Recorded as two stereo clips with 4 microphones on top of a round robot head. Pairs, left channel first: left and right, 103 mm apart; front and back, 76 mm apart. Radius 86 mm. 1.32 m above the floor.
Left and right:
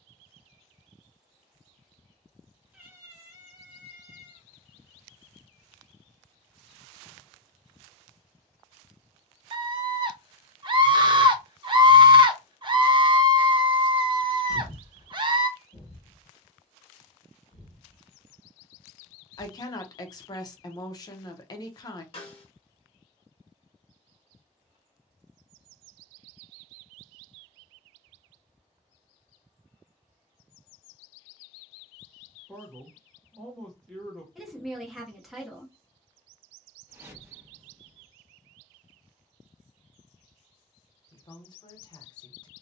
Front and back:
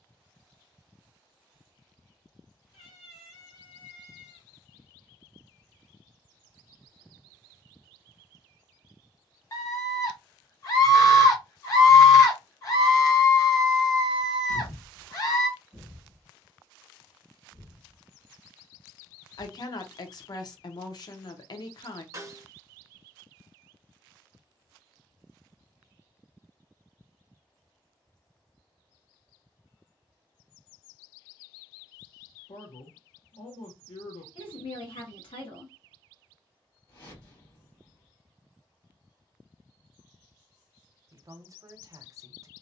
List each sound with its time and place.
2.7 s a cat meowing: 20° right, 0.7 m; by 4.5 s 130° right, 0.8 m
9.5 s a scream: 45° right, 0.9 m
14.5 s breathing: 40° left, 1.1 m
19.4 s a woman speaking: 35° left, 0.6 m
22.1 s a snare drum: 130° left, 0.6 m
32.5 s a man speaking: 5° left, 0.6 m
34.4 s a woman speaking: straight ahead, 0.9 m
36.9 s a whoosh: 25° right, 1.2 m
41.1 s a woman speaking: 140° left, 0.8 m